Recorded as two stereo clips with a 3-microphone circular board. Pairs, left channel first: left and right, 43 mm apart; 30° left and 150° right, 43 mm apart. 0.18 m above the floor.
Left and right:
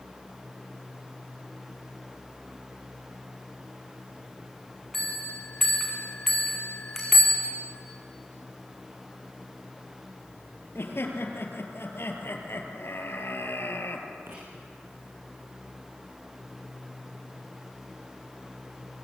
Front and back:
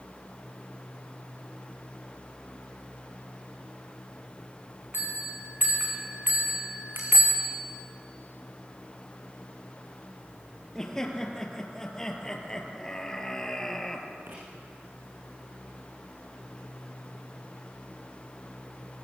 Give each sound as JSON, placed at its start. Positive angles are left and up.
{"t": 4.9, "sound": "a bell", "azimuth_deg": 170, "distance_m": 4.5}
{"t": 10.8, "sound": "laughter", "azimuth_deg": 105, "distance_m": 3.5}
{"t": 14.3, "sound": "writing", "azimuth_deg": -115, "distance_m": 8.0}